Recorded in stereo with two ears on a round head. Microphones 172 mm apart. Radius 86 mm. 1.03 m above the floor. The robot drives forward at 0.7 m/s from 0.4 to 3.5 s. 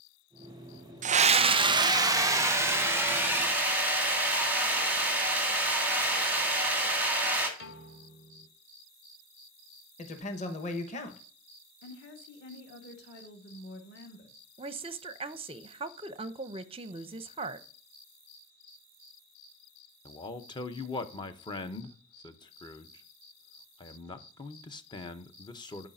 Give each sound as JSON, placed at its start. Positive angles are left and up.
{"t": 1.0, "sound": "a scream", "side_deg": -40, "distance_m": 0.6}
{"t": 7.6, "sound": "a piano", "side_deg": 55, "distance_m": 1.7}
{"t": 10.0, "sound": "a woman speaking", "side_deg": 35, "distance_m": 1.1}
{"t": 11.8, "sound": "a woman speaking", "side_deg": 60, "distance_m": 1.4}
{"t": 14.6, "sound": "a woman speaking", "side_deg": -30, "distance_m": 0.6}
{"t": 20.1, "sound": "a man speaking", "side_deg": 25, "distance_m": 0.7}